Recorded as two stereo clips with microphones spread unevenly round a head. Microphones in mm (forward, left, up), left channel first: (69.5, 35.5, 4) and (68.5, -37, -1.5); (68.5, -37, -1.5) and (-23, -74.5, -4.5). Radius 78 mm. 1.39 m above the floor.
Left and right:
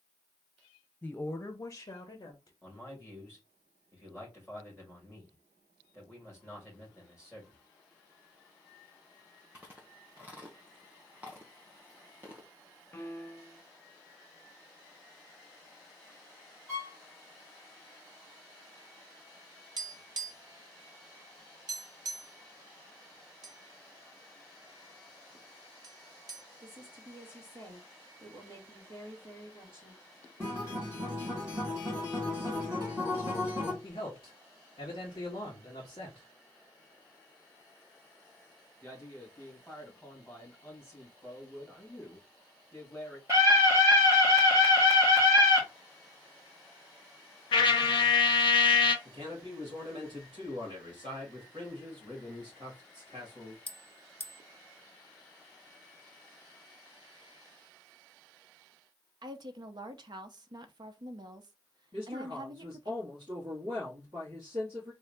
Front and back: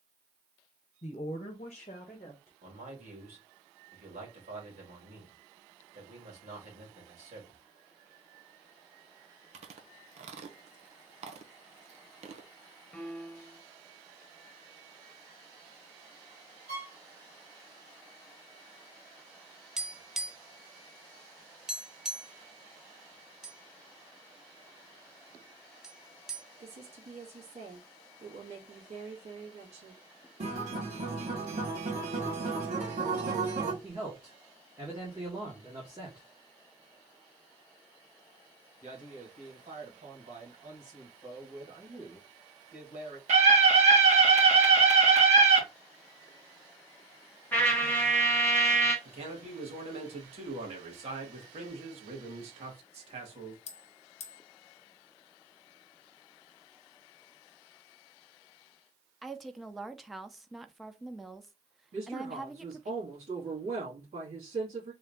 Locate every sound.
1.0 s a woman speaking: 20° left, 0.8 m; by 2.5 s 90° left, 1.2 m
2.6 s a man speaking: 175° right, 2 m
9.5 s chewing: 170° right, 0.7 m
12.9 s a piano: 85° left, 0.6 m
16.7 s a violin: 165° right, 2 m
19.8 s tapping: 75° right, 1.1 m
26.6 s a woman speaking: 155° right, 1.9 m
30.4 s a guitar: 170° right, 1.9 m
33.8 s a man speaking: 135° left, 0.9 m
38.8 s a man speaking: 170° left, 1.8 m
43.3 s a scream: 160° right, 2 m
47.5 s a trumpet: 100° left, 0.6 m
49.0 s a man speaking: 150° right, 1.8 m
53.7 s a bell: 25° left, 0.8 m
59.2 s a woman speaking: 70° right, 0.8 m
61.9 s a woman speaking: 150° right, 2 m